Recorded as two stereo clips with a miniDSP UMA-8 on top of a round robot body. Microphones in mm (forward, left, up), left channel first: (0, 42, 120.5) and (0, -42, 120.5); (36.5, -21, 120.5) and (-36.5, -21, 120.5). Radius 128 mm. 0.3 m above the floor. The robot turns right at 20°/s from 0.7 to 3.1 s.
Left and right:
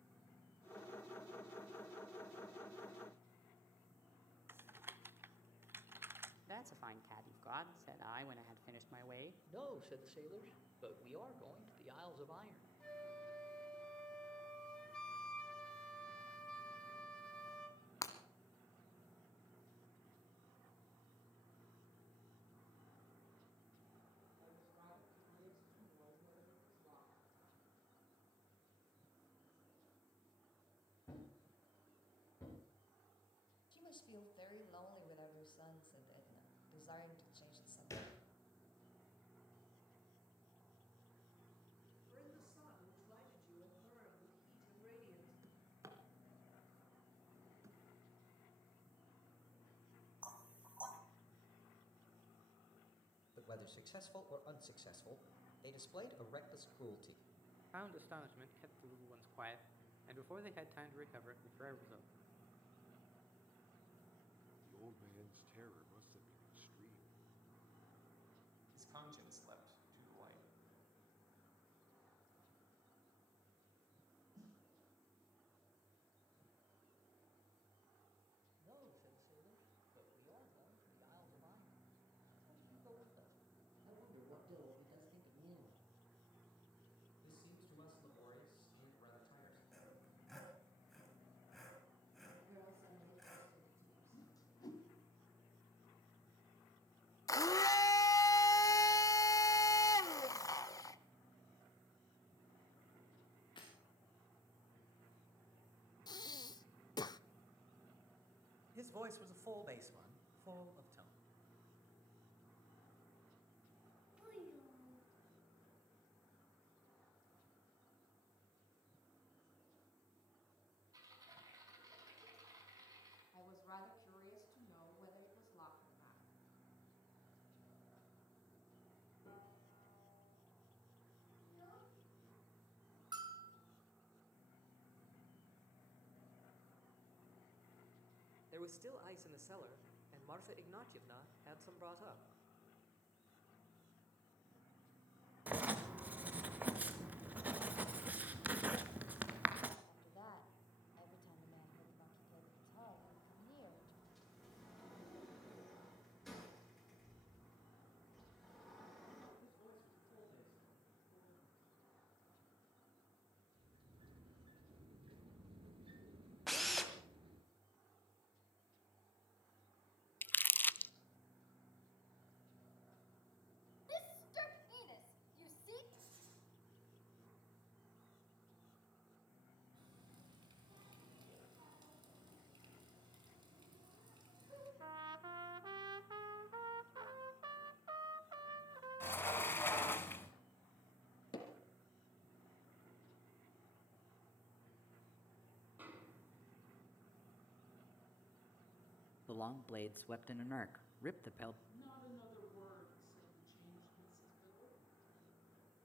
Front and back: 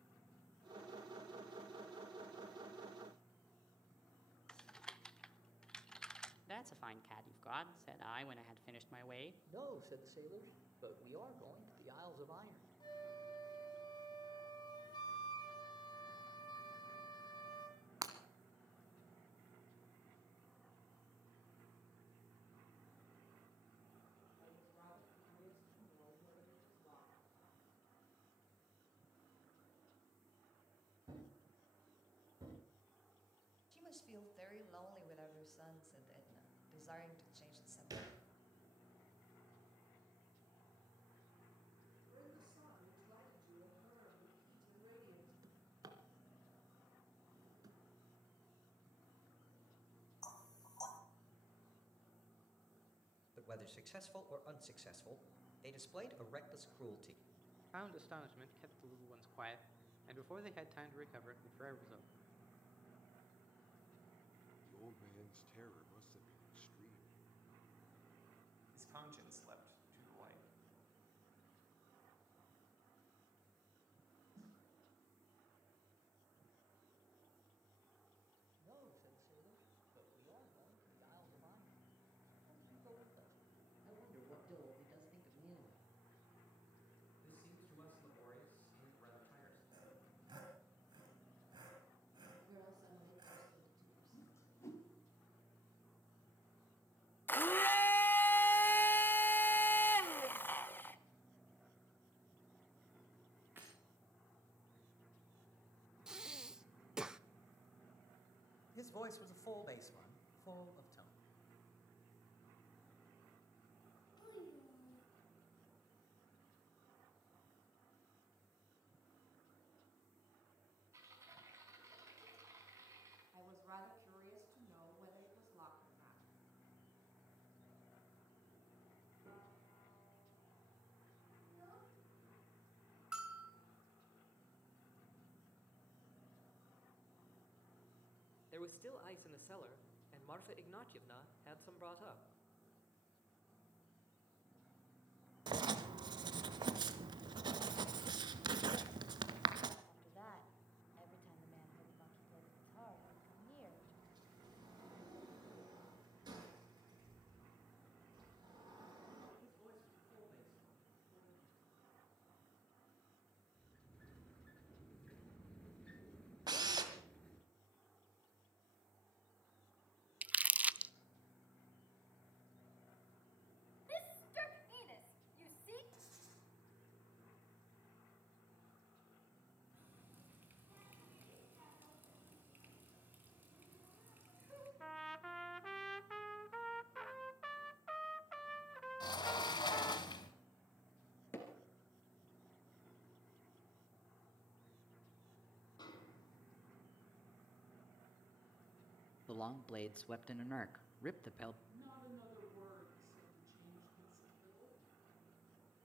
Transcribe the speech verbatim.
That's a fine cat you've got, said I when I had finished my whey. No, said the sailors, but we are going to the Isles of Iron. She must feel very lonely without her son, said Edna, desiring to change the subject. When the sun is lighted you and her with heat and radiance. But whether successful or unsuccessful, they displayed a reckless cruelty. Profound astonishment kept the little ones quiet, and before they had time to recover, the prayer was over. The old man's terror must have been extreme. His conscience leapt to the light. No, said the sailor, but we are going to the Isles of Iron. Why don't you go with us? I wonder what Dilby does think of me anyway. This seems to us laborious and rather tiresome. Where else am I interested to use? His voice was a full bass one, full of tone. I was rather curious to know whether it was locked or not. There was still ice in the cellar, and Marfa Ignatyevna had some brought up. After that, every time the man heard the monkey play the guitar, he would come near. His voice was full bass. The long blade swept in an arc, ripped the pelt. Not another word, said the changed Missus Biddle.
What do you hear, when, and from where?
4.5 s typing on a keyboard: 70° right, 0.7 m
6.5 s a man speaking: 80° right, 1.1 m
9.5 s a man speaking: 170° right, 1.9 m
12.8 s a flute: 10° left, 3 m
18.0 s breaking glass: 140° left, 1.2 m
24.4 s a woman speaking: 60° right, 8 m
31.1 s a thud: 145° left, 9.5 m
33.7 s a woman speaking: 85° left, 2.5 m
37.9 s a thud: 145° left, 3 m
42.1 s a woman speaking: straight behind, 7 m
45.4 s a drawer: 145° right, 2.0 m
50.2 s knocking: 15° right, 2.5 m
53.4 s a man speaking: 85° left, 2 m
57.7 s a man speaking: 120° right, 1.1 m
64.7 s a man speaking: 50° right, 1.2 m
68.7 s a man speaking: 130° right, 3.5 m
74.3 s a snare drum: 135° right, 5 m
78.6 s a man speaking: 140° right, 3 m
83.8 s a man speaking: 105° right, 7 m
87.2 s a man speaking: 70° left, 5 m
89.7 s sawing: 175° left, 8 m
92.4 s a woman speaking: 145° right, 5.5 m
94.1 s a whoosh: 50° left, 3 m
97.3 s a blender: 55° left, 0.8 m
103.6 s breaking glass: 115° left, 5.5 m
106.1 s breathing: 100° left, 0.5 m
108.8 s a man speaking: 35° right, 2.0 m
114.2 s a child speaking: 15° right, 3.5 m
120.9 s typing on a keyboard: 135° right, 4.5 m
123.3 s a woman speaking: 135° left, 5 m
129.2 s a piano: 130° left, 7.5 m
131.4 s a child speaking: 125° left, 9 m
133.1 s a bell: 105° right, 2.5 m
138.5 s a man speaking: 50° right, 1.9 m
145.5 s writing: 160° right, 0.9 m
149.8 s a woman speaking: 70° left, 2 m
152.9 s a sliding door: 175° left, 7.5 m
159.4 s a man speaking: 90° left, 4.5 m
163.6 s a sliding door: 75° right, 1.4 m
166.5 s a drill: straight behind, 2 m
170.2 s crumpling: 135° left, 0.6 m
173.9 s a shout: 60° left, 1.6 m
175.9 s writing: 95° right, 5 m
179.7 s a running tap: 115° right, 3.5 m
184.8 s a trumpet: 85° right, 0.7 m
189.0 s a sliding door: 25° left, 0.8 m
191.3 s hammering: 65° left, 3 m
195.8 s a snare drum: 20° right, 1.9 m
199.3 s a man speaking: 55° left, 0.9 m
201.7 s a woman speaking: 135° left, 6 m